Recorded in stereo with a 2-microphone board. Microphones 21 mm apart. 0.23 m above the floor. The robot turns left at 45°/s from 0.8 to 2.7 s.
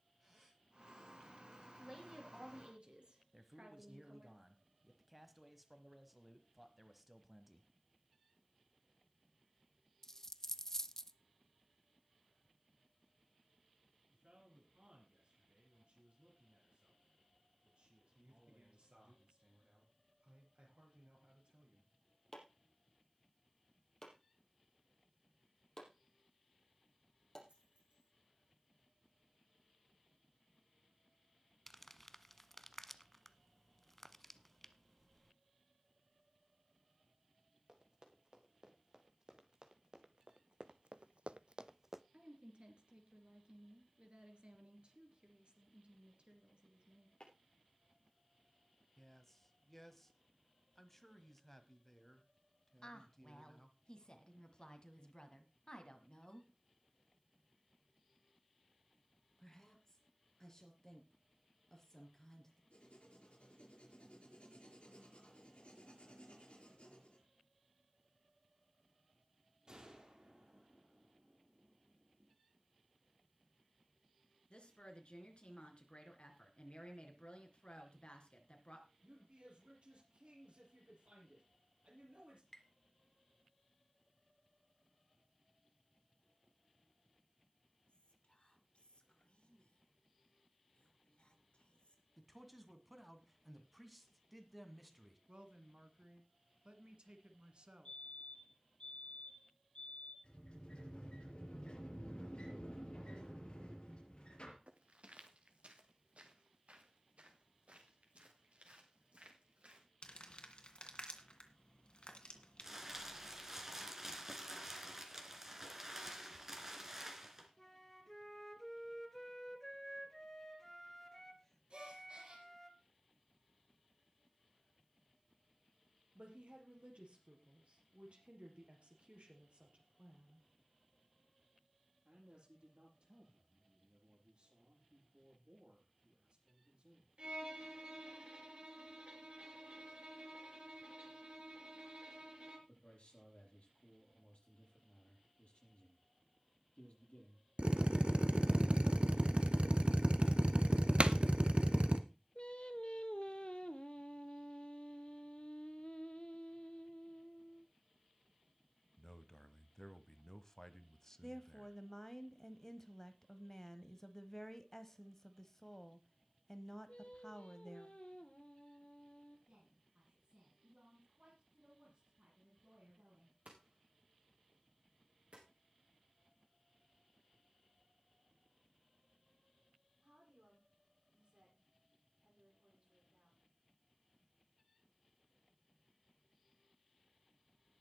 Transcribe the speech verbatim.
Lady of all the ages. Their food was nearly gone, yet the castaways from the Resolute thought there was still plenty. She fell in the pond yesterday when she was looking at herself. But she is always began to sob and stammered out. I, I hardly know how to tell you. To take your liking without examining too curiously into the materials he has made. Yes, yes, I'm sure he's happy there. Ah, well, now. He said in reply to his brother, I don't know. Perhaps I shall think of some kind. This spurred the junior team on to greater effort, and Mary made a brilliant throw to basket that brought... You'd be as rich as kings if you could find it. And you know it's... Stop screaming. Your blood tastes... The torches were put out, and the priests did their mystery. Well then, Marguerite, let me take it myself. But he had religious scruples, which hindered the execution of such a plan. And as he did not tell them anything of what he saw, he forbore to ask them concerning it. But Bryce saw that his cool, almost indifferent manner was changing. He was beginning. There will be no fighting with sin. Therefore, there. The mind and intellect of man is of the very essence of the soul, and not a power there. Then, I said, he longed quite to the worst type of employer going. How do you, he said, have your recordings written down?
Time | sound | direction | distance
0.2 | a squeak | 15° right (ahead or behind) | 4.5 m
1.8 | a woman speaking | 30° right | 4.5 m
3.3 | a man speaking | 5° right (ahead or behind) | 1.2 m
10.0 | a dropped coin | 25° left (ahead or behind) | 0.5 m
14.1 | a man speaking | 65° right (ahead or behind) | 4 m
18.1 | a man speaking | 70° right (ahead or behind) | 6 m
22.3 | chopping | 25° left (ahead or behind) | 4.5 m
27.5 | a dropped coin | 85° right | 8.5 m
31.7 | crumpling | 10° left (ahead or behind) | 0.7 m
37.7 | running footsteps | 30° right (ahead or behind) | 4 m
42.1 | a woman speaking | 60° right (ahead or behind) | 3.5 m
47.2 | chopping | 50° left (ahead or behind) | 6 m
49.0 | a man speaking | 15° left (ahead or behind) | 1.6 m
52.8 | a woman speaking | 40° left (ahead or behind) | 1.6 m
59.4 | a woman speaking | 25° left (ahead or behind) | 4.5 m
62.7 | writing | 70° left (ahead or behind) | 4.5 m
69.7 | a gunshot | 40° right (ahead or behind) | 4.5 m
74.5 | a woman speaking | 60° left (ahead or behind) | 4 m
79.0 | a man speaking | 75° right (ahead or behind) | 8 m
82.5 | tapping | 25° left (ahead or behind) | 1.5 m
87.9 | whispering | 65° left (ahead or behind) | 3 m
92.2 | a man speaking | 5° right (ahead or behind) | 2.5 m
95.3 | a man speaking | 55° right (ahead or behind) | 2 m
97.8 | a fire alarm | 70° left (ahead or behind) | 6.5 m
100.2 | a sliding door | 55° left (ahead or behind) | 5 m
104.7 | footsteps | 80° right | 1.8 m
110.0 | crumpling | 55° left (ahead or behind) | 2 m
112.6 | crumpling | 20° right (ahead or behind) | 3 m
117.6 | a flute | 15° left (ahead or behind) | 1.8 m
121.7 | a gasp | 65° right (ahead or behind) | 7 m
126.2 | a woman speaking | 75° right (ahead or behind) | 5 m
132.1 | a man speaking | 65° right (ahead or behind) | 10 m
137.2 | a violin | 65° right (ahead or behind) | 4 m
142.7 | a man speaking | 65° left (ahead or behind) | 7.5 m
147.6 | a drill | 70° right (ahead or behind) | 1.1 m
151.0 | a pop | 70° right (ahead or behind) | 0.8 m
152.3 | singing | 65° left (ahead or behind) | 1.0 m
159.0 | a man speaking | 25° left (ahead or behind) | 1.1 m
161.2 | a woman speaking | 20° left (ahead or behind) | 1.0 m
166.9 | singing | 80° left | 2 m
169.5 | a woman speaking | 75° right (ahead or behind) | 7 m
173.4 | hammering | 85° right | 5 m
176.9 | whispering | 75° right (ahead or behind) | 10 m
180.0 | a woman speaking | 55° right (ahead or behind) | 8.5 m